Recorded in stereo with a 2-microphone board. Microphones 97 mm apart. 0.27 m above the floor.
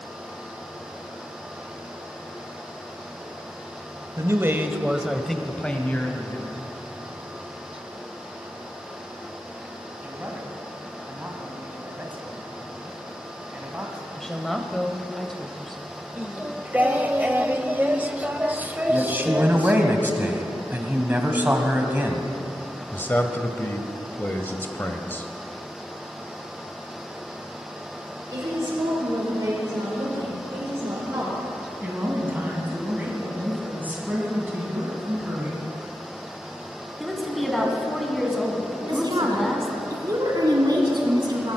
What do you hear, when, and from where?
4.2 s a man speaking: 35° right (ahead or behind), 1.0 m; by 6.6 s 25° left (ahead or behind), 1.5 m
10.0 s a man speaking: 20° right (ahead or behind), 2.0 m
14.1 s a woman speaking: 5° left (ahead or behind), 0.9 m
16.2 s singing: 20° right (ahead or behind), 0.6 m
18.9 s a man speaking: 20° right (ahead or behind), 1.4 m
22.9 s a man speaking: 20° left (ahead or behind), 1.1 m
28.3 s a woman speaking: 35° right (ahead or behind), 7 m
31.8 s a woman speaking: 20° right (ahead or behind), 2.5 m
37.0 s a woman speaking: centre (ahead or behind), 2.5 m
38.9 s a woman speaking: 45° right (ahead or behind), 2.5 m